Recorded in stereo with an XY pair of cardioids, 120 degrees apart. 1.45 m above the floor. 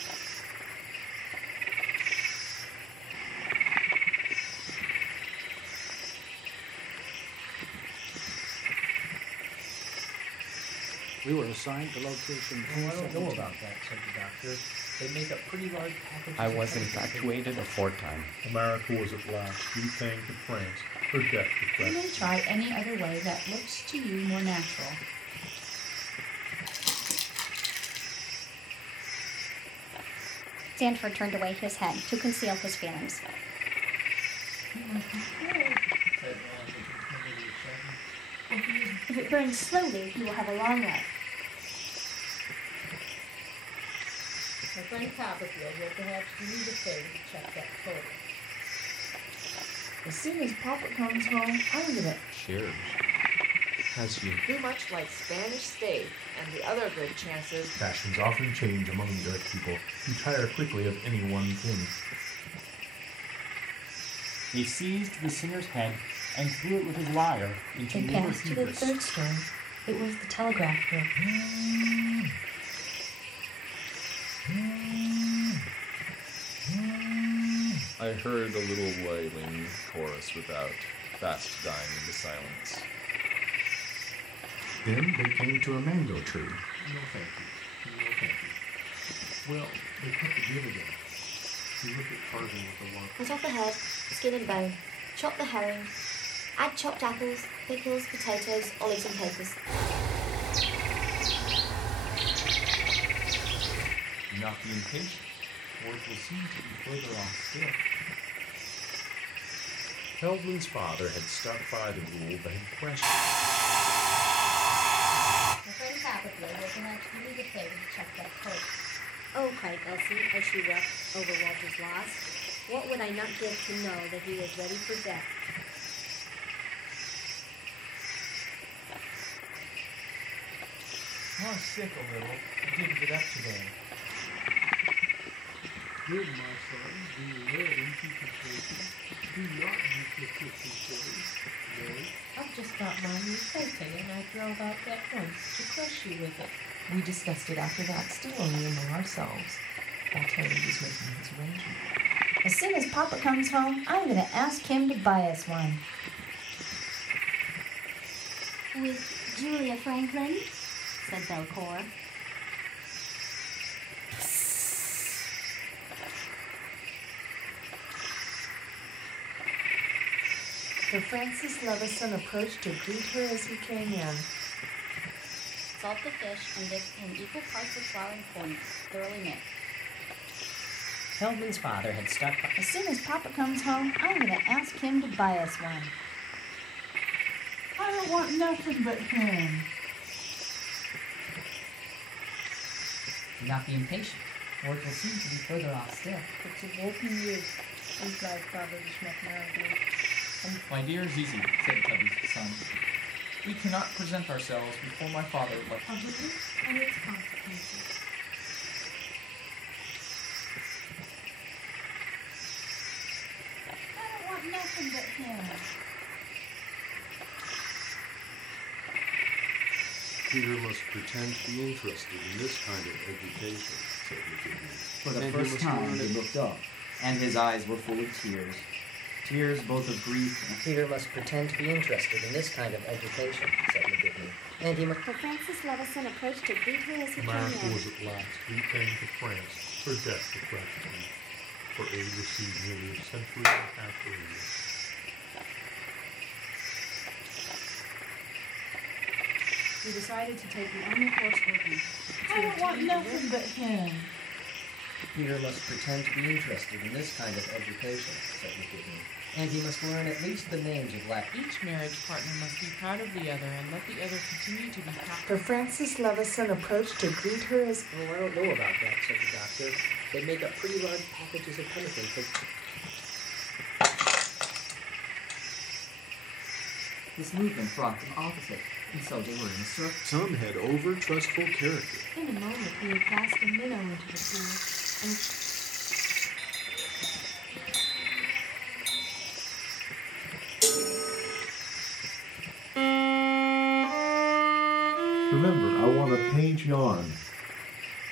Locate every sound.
11.2 s a man speaking: 50° right, 0.5 m
12.7 s a man speaking: 45° right, 0.8 m
16.4 s a man speaking: 15° right, 0.5 m
18.4 s a man speaking: 30° left, 0.5 m
21.8 s a woman speaking: 50° right, 0.9 m
26.7 s crumpling: 50° left, 0.7 m
30.8 s a woman speaking: 5° right, 0.6 m
34.7 s a man speaking: 70° left, 0.9 m
39.1 s a woman speaking: 20° right, 0.6 m
44.8 s a woman speaking: 50° left, 0.6 m
50.0 s a woman speaking: 40° right, 0.6 m
52.3 s a man speaking: 60° left, 0.5 m
54.5 s a woman speaking: 55° right, 0.7 m
57.8 s a man speaking: 55° right, 0.8 m
64.5 s a man speaking: 10° right, 0.6 m
67.9 s a woman speaking: 45° right, 0.8 m
71.1 s a phone buzzing: 45° left, 0.5 m
78.0 s a man speaking: 5° left, 0.5 m
84.8 s a man speaking: 35° right, 0.8 m
86.8 s a man speaking: 65° left, 0.9 m
93.2 s a woman speaking: 55° right, 0.7 m
99.7 s a bird: 60° right, 0.6 m
104.3 s a man speaking: 70° left, 0.8 m
110.2 s a man speaking: 70° left, 0.6 m
113.0 s a hair dryer: 30° right, 0.7 m
115.7 s a woman speaking: 70° left, 0.9 m
119.3 s a woman speaking: 60° left, 0.5 m
131.4 s a man speaking: 50° right, 0.8 m
136.1 s a man speaking: 65° left, 0.9 m
142.4 s a woman speaking: 65° left, 0.7 m
146.9 s a woman speaking: 45° right, 0.8 m
152.4 s a woman speaking: 45° right, 0.8 m
158.7 s a woman speaking: 25° right, 0.7 m
164.1 s a hiss: 60° right, 0.6 m
170.9 s a woman speaking: 40° right, 0.8 m
175.8 s a woman speaking: 35° right, 0.7 m
181.2 s a man speaking: 40° left, 0.6 m
182.6 s a woman speaking: 10° left, 0.5 m
187.8 s a woman speaking: 40° right, 0.9 m
193.4 s a man speaking: 65° left, 0.8 m
196.4 s a woman speaking: 30° left, 0.6 m
200.7 s a man speaking: 65° left, 0.8 m
205.9 s a woman speaking: 65° left, 0.9 m
214.0 s a woman speaking: 40° right, 0.9 m
220.3 s a man speaking: 20° right, 0.7 m
225.1 s a man speaking: 60° left, 0.8 m
230.7 s a man speaking: 50° right, 0.7 m
235.1 s a woman speaking: 60° right, 0.6 m
237.2 s a man speaking: 30° right, 0.8 m
243.4 s a clap: 55° left, 0.6 m
249.8 s a woman speaking: 30° right, 0.8 m
252.3 s a woman speaking: 70° left, 1.0 m
255.2 s a man speaking: 60° left, 0.7 m
261.3 s a woman speaking: 55° left, 0.6 m
265.3 s a woman speaking: 45° right, 0.7 m
267.9 s a man speaking: 55° right, 0.6 m
272.3 s crushing: 55° left, 0.6 m
277.2 s a woman speaking: 70° left, 1.0 m
280.1 s a man speaking: 60° right, 0.6 m
282.2 s a woman speaking: 35° right, 0.8 m
284.2 s frying: 70° left, 0.9 m
286.4 s a bell: straight ahead, 0.5 m
290.6 s a chime: 5° left, 0.5 m
292.8 s a violin: 60° right, 0.7 m
295.3 s a man speaking: 70° left, 1.0 m